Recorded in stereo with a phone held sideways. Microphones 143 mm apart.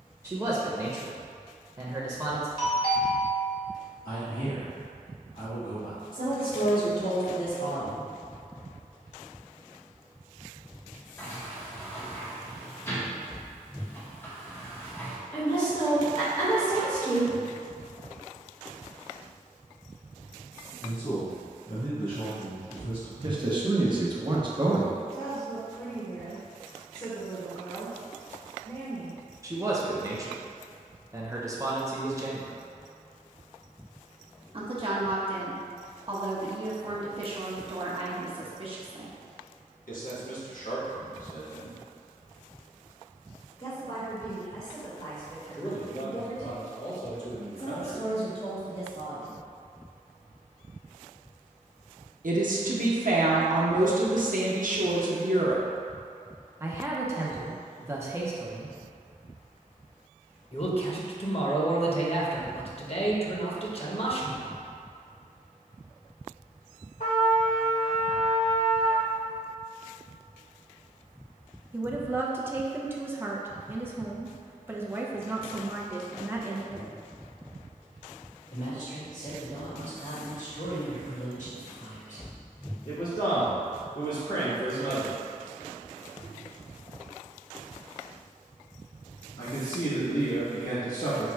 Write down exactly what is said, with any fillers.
She was good-natured, and her response, I am here. I will go up. Some of the stories were told in this volume. I must know, I, I must ask you. And so, I need the shopping. Just as soon as it's once gone. Sounds look pretty here, said the little girl. Mammy. She was good-natured, and her despondency was genuine. Uncle John walked in, although the uniformed official at the door eyed him suspiciously. Guess that's Mister Sharp, said him. That's by her beauty. I sympathize with her. Really, John, uh, also to the Some of the stories were told in this volume. It is to be found on most of the sandy shores of Europe. I have attempted, thus hastily. You will catch it tomorrow or the day after, but today turn off to Chelmashmi. He would have loved to take them to his heart and his home, but his wife was not so minded, and that ended it. The magistrate said the dog must have an extraordinary religion. It was Don, who was praying for his mother. I can see that Leah began to suffer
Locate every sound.
0.2 s a man speaking: 20° right (ahead or behind), 0.6 m
2.6 s a doorbell: 30° left (ahead or behind), 1.3 m
4.0 s a man speaking: 80° left, 1.3 m
6.1 s a woman speaking: 70° left (ahead or behind), 1.7 m
11.2 s a sliding door: 15° left (ahead or behind), 0.8 m
15.3 s a woman speaking: 40° left (ahead or behind), 1.2 m
20.8 s a man speaking: 75° left (ahead or behind), 1.9 m
23.2 s a man speaking: 35° right (ahead or behind), 0.9 m
24.9 s a woman speaking: 25° left (ahead or behind), 0.9 m
29.4 s a man speaking: 20° right (ahead or behind), 0.8 m
34.5 s a woman speaking: 40° right (ahead or behind), 1.0 m
39.9 s a man speaking: 70° left (ahead or behind), 1.1 m
43.6 s a woman speaking: 35° left (ahead or behind), 1.1 m
45.5 s a man speaking: 55° left (ahead or behind), 1.6 m
47.6 s a woman speaking: 55° left (ahead or behind), 1.5 m
52.2 s a woman speaking: 70° right (ahead or behind), 0.8 m
56.6 s a man speaking: 20° right (ahead or behind), 0.6 m
60.5 s a man speaking: 45° left (ahead or behind), 0.8 m
67.0 s a trumpet: 65° left (ahead or behind), 1.1 m
71.7 s a woman speaking: 15° right (ahead or behind), 0.5 m
78.5 s a man speaking: 60° left (ahead or behind), 2.0 m
82.8 s a man speaking: 70° left (ahead or behind), 1.2 m
89.4 s a man speaking: 75° left (ahead or behind), 1.1 m